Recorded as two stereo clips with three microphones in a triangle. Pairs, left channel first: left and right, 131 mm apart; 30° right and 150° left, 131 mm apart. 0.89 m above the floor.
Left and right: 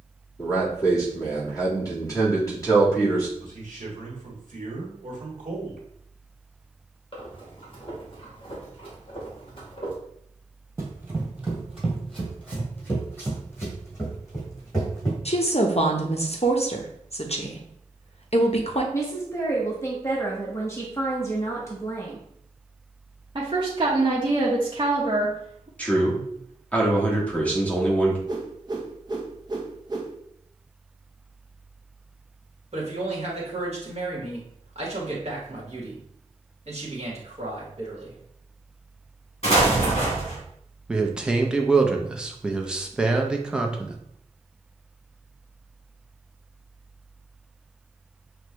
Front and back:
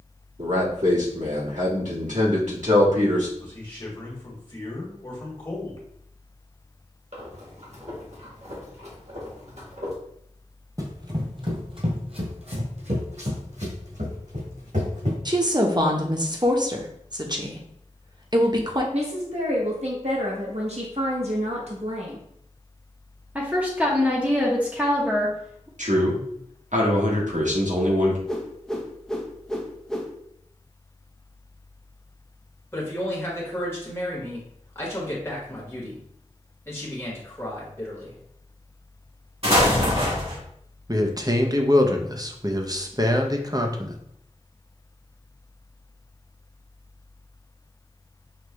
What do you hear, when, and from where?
0.4 s a man speaking: 150° left, 1.7 m
3.4 s a man speaking: 85° right, 1.4 m
7.1 s breathing: 130° left, 1.4 m
10.8 s running footsteps: 155° right, 1.4 m; by 15.2 s 150° left, 3 m
15.2 s a woman speaking: 105° left, 0.7 m
18.9 s a woman speaking: 155° left, 0.9 m
23.4 s a woman speaking: 130° right, 0.9 m
25.8 s a man speaking: 170° left, 1.2 m
28.3 s a whoosh: 115° right, 0.7 m
32.7 s a man speaking: 100° right, 1.3 m
39.4 s an explosion: 120° left, 1.8 m
40.9 s a man speaking: 170° right, 0.5 m